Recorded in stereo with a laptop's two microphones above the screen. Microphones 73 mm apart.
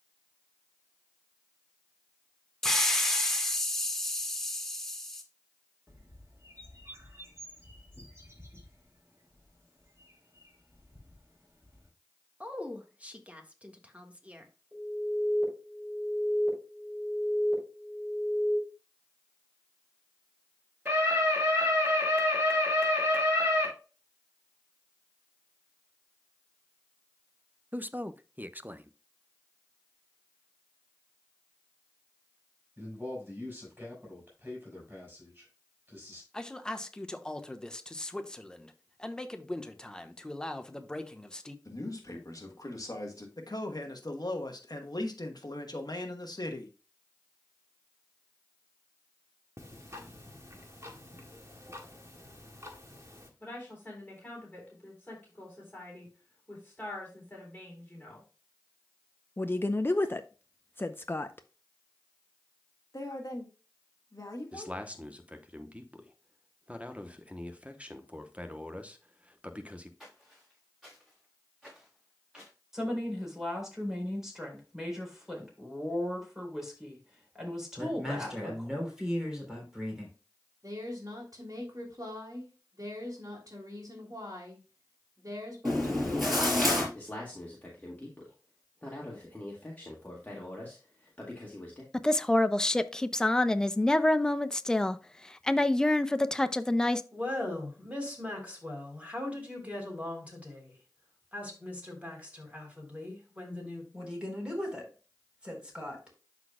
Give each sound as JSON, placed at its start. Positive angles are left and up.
{"t": 2.6, "sound": "a hiss", "side_deg": 5, "distance_m": 1.5}
{"t": 5.9, "sound": "a bird", "side_deg": -40, "distance_m": 1.9}
{"t": 12.4, "sound": "a woman speaking", "side_deg": -20, "distance_m": 1.5}
{"t": 14.7, "sound": "an alarm", "side_deg": -5, "distance_m": 3.5}
{"t": 20.9, "sound": "a scream", "side_deg": -25, "distance_m": 2.5}
{"t": 27.7, "sound": "a man speaking", "side_deg": -25, "distance_m": 0.5}
{"t": 32.8, "sound": "a man speaking", "side_deg": -20, "distance_m": 5.5}
{"t": 36.3, "sound": "a man speaking", "side_deg": 10, "distance_m": 0.9}
{"t": 41.6, "sound": "a man speaking", "side_deg": 55, "distance_m": 1.6}
{"t": 43.4, "sound": "a man speaking", "side_deg": 65, "distance_m": 1.2}
{"t": 49.6, "sound": "ticking", "side_deg": -40, "distance_m": 1.6}
{"t": 53.4, "sound": "a woman speaking", "side_deg": 15, "distance_m": 3.5}
{"t": 59.4, "sound": "a woman speaking", "side_deg": 30, "distance_m": 0.6}
{"t": 62.9, "sound": "a woman speaking", "side_deg": 55, "distance_m": 1.6}
{"t": 64.5, "sound": "a man speaking", "side_deg": -20, "distance_m": 0.8}
{"t": 70.0, "sound": "footsteps", "side_deg": -5, "distance_m": 5.5}
{"t": 72.7, "sound": "a woman speaking", "side_deg": -5, "distance_m": 4.0}
{"t": 77.8, "sound": "a man speaking", "side_deg": -5, "distance_m": 3.0}
{"t": 80.6, "sound": "a woman speaking", "side_deg": -50, "distance_m": 2.0}
{"t": 85.7, "sound": "chewing", "side_deg": 0, "distance_m": 4.5}
{"t": 87.0, "sound": "a man speaking", "side_deg": 25, "distance_m": 1.9}
{"t": 91.9, "sound": "a woman speaking", "side_deg": 10, "distance_m": 0.6}
{"t": 97.1, "sound": "a woman speaking", "side_deg": -20, "distance_m": 3.5}
{"t": 103.9, "sound": "a woman speaking", "side_deg": -15, "distance_m": 4.0}